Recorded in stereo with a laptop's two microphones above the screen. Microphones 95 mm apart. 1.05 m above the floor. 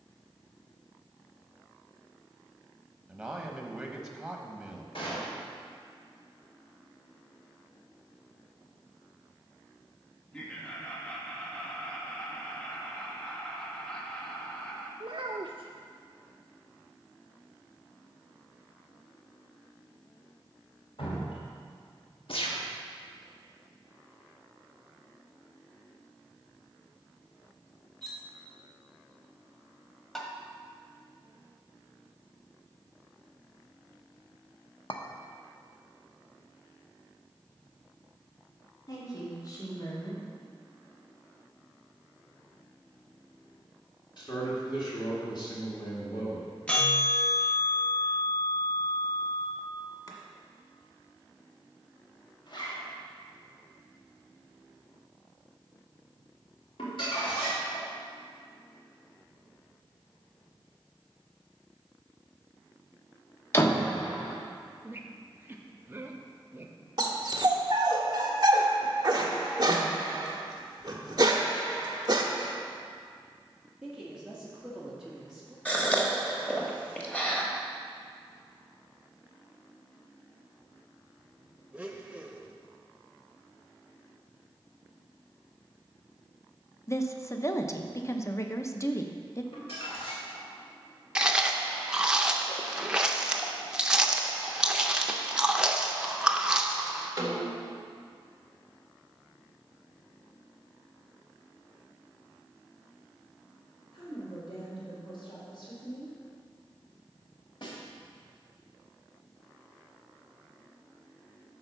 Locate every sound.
3.1 s a man speaking: 5° right (ahead or behind), 0.8 m
5.0 s a gunshot: 70° left (ahead or behind), 3 m
10.3 s laughter: 10° left (ahead or behind), 1.9 m
15.0 s a child speaking: 65° right (ahead or behind), 0.6 m
21.0 s dripping: 75° left (ahead or behind), 3 m
22.3 s a gunshot: 75° left (ahead or behind), 1.3 m
28.0 s cutlery clinking: 5° left (ahead or behind), 0.8 m
30.1 s tapping: 5° left (ahead or behind), 1.3 m
34.9 s a clink: 65° left (ahead or behind), 0.9 m
38.9 s a woman speaking: 40° left (ahead or behind), 3 m
44.2 s a man speaking: 50° left (ahead or behind), 2 m
46.7 s a bell: 10° left (ahead or behind), 1.9 m
50.1 s chopping: 40° left (ahead or behind), 1.4 m
52.5 s a zipper: 55° left (ahead or behind), 2.5 m
56.8 s crumpling: 70° left (ahead or behind), 3 m
63.5 s a door slam: 25° left (ahead or behind), 1.6 m
64.8 s a squeak: 25° right (ahead or behind), 0.6 m
67.0 s a dog barking: 45° right (ahead or behind), 1.1 m
73.8 s a man speaking: 5° right (ahead or behind), 2 m
75.7 s a gasp: 15° left (ahead or behind), 1.1 m
81.7 s a blender: 15° right (ahead or behind), 0.7 m
86.9 s a woman speaking: 30° left (ahead or behind), 0.5 m
89.5 s crumpling: 85° left, 3 m
91.2 s chewing: 10° right (ahead or behind), 0.5 m
97.2 s a snare drum: 35° right (ahead or behind), 1.7 m
103.9 s a woman speaking: 55° left (ahead or behind), 3.5 m
107.6 s a snare drum: 55° left (ahead or behind), 1.8 m